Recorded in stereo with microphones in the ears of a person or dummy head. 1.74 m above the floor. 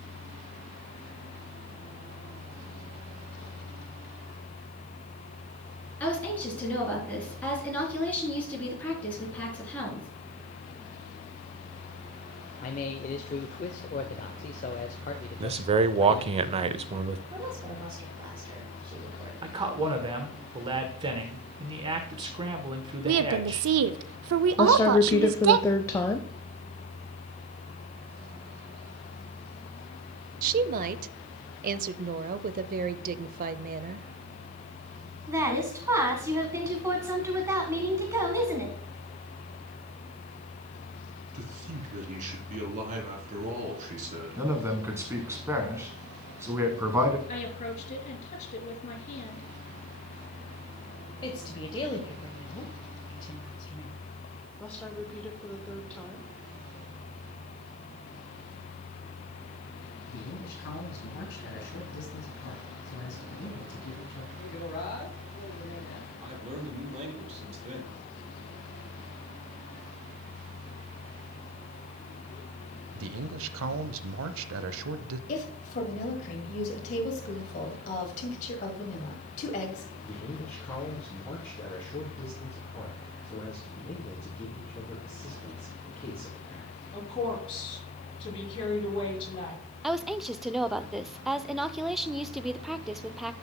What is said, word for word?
I was anxious to know about this, as inoculation used to be the practice with packs of hounds. I may, it is true, twist orthodoxy so as partly to... This very walking at night is one of the... What else about a mustard plaster? I caught one of them, the lad Fenning, in the act of scrambling through the we hedge. We have been deceived, for we all thought she was dead. Must I repeat it for the third time? She might, answered Nora with a very dignified manner. That is twice you have been to Fort Sumter without meaning to go, isn't it? To think that he should be alive after all, she said. None of them could speak Spanish, so we had provided... I approached it and touched it with my hand. It's to be a daily paper, no? Must I repeat it for the third time? The English columns marched at a short distance apart, so as to be able to give each other. You gonna ride? I've learned a new language since then. The English columns marched at a short distance. If for vanilla cream, use a tablespoonful of tincture of vanilla, two eggs. The English columns marched at a short distance apart, so as to be able to give each other assistance in case of attack. A corpse to be carried away tonight. I was anxious to know about this, as inoculation used to be the practice with packed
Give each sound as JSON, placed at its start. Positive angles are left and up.
{"t": 6.0, "sound": "a woman speaking", "side_deg": 10, "distance_m": 3.5}
{"t": 12.6, "sound": "a man speaking", "side_deg": 45, "distance_m": 0.7}
{"t": 15.4, "sound": "a man speaking", "side_deg": -30, "distance_m": 0.6}
{"t": 17.3, "sound": "a woman speaking", "side_deg": -25, "distance_m": 4.5}
{"t": 19.4, "sound": "a man speaking", "side_deg": -25, "distance_m": 1.0}
{"t": 23.1, "sound": "a woman speaking", "side_deg": -65, "distance_m": 0.5}
{"t": 24.6, "sound": "a woman speaking", "side_deg": 20, "distance_m": 0.6}
{"t": 30.4, "sound": "a woman speaking", "side_deg": -40, "distance_m": 0.7}
{"t": 35.3, "sound": "a woman speaking", "side_deg": -15, "distance_m": 1.8}
{"t": 41.3, "sound": "a man speaking", "side_deg": -40, "distance_m": 3.5}
{"t": 44.4, "sound": "a man speaking", "side_deg": -10, "distance_m": 1.6}
{"t": 47.3, "sound": "a woman speaking", "side_deg": 45, "distance_m": 3.0}
{"t": 51.2, "sound": "a woman speaking", "side_deg": 30, "distance_m": 1.3}
{"t": 54.6, "sound": "a woman speaking", "side_deg": 10, "distance_m": 1.0}
{"t": 60.1, "sound": "a man speaking", "side_deg": 60, "distance_m": 3.0}
{"t": 64.4, "sound": "a woman speaking", "side_deg": 45, "distance_m": 1.8}
{"t": 66.2, "sound": "a man speaking", "side_deg": -35, "distance_m": 4.5}
{"t": 72.9, "sound": "a man speaking", "side_deg": -70, "distance_m": 0.9}
{"t": 75.3, "sound": "a woman speaking", "side_deg": 45, "distance_m": 2.0}
{"t": 80.0, "sound": "a man speaking", "side_deg": 15, "distance_m": 3.0}
{"t": 86.9, "sound": "a woman speaking", "side_deg": 35, "distance_m": 3.0}
{"t": 89.8, "sound": "a woman speaking", "side_deg": 0, "distance_m": 0.6}